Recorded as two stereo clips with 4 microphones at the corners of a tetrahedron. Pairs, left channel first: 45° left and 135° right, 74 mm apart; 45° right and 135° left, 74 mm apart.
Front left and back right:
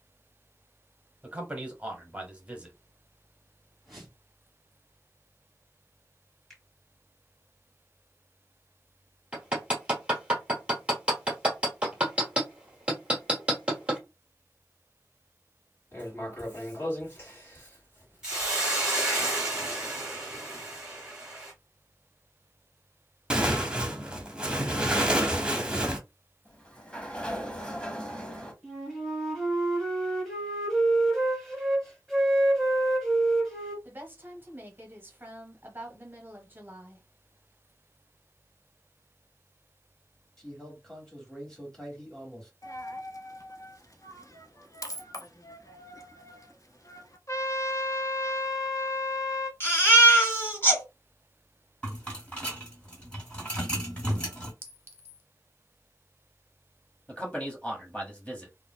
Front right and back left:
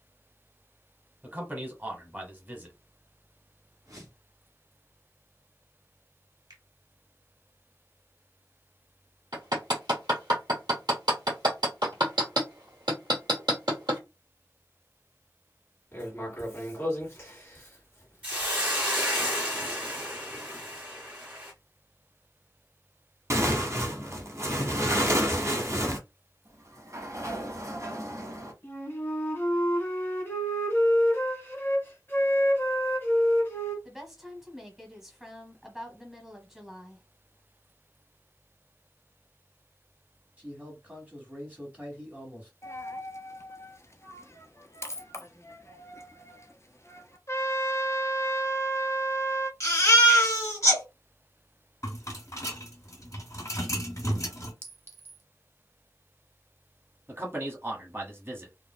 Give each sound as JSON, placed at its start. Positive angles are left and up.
{"t": 1.2, "sound": "a man speaking", "azimuth_deg": 170, "distance_m": 1.1}
{"t": 3.9, "sound": "a whoosh", "azimuth_deg": 135, "distance_m": 1.5}
{"t": 6.5, "sound": "a finger snap", "azimuth_deg": 130, "distance_m": 2.0}
{"t": 9.3, "sound": "hammering", "azimuth_deg": 150, "distance_m": 1.7}
{"t": 15.9, "sound": "writing", "azimuth_deg": 0, "distance_m": 1.7}
{"t": 18.2, "sound": "a hiss", "azimuth_deg": 160, "distance_m": 1.5}
{"t": 23.3, "sound": "tearing paper", "azimuth_deg": 155, "distance_m": 0.7}
{"t": 26.4, "sound": "a sliding door", "azimuth_deg": 115, "distance_m": 0.7}
{"t": 28.6, "sound": "a flute", "azimuth_deg": -35, "distance_m": 1.1}
{"t": 33.9, "sound": "a woman speaking", "azimuth_deg": -140, "distance_m": 1.1}
{"t": 40.4, "sound": "a man speaking", "azimuth_deg": 110, "distance_m": 1.4}
{"t": 42.6, "sound": "a dropped coin", "azimuth_deg": 5, "distance_m": 0.5}
{"t": 47.3, "sound": "a trumpet", "azimuth_deg": 0, "distance_m": 0.5}
{"t": 49.6, "sound": "a baby crying", "azimuth_deg": -5, "distance_m": 1.9}
{"t": 51.8, "sound": "a rattle", "azimuth_deg": -25, "distance_m": 2.0}
{"t": 54.6, "sound": "a clink", "azimuth_deg": 180, "distance_m": 0.7}
{"t": 57.1, "sound": "a man speaking", "azimuth_deg": 105, "distance_m": 1.2}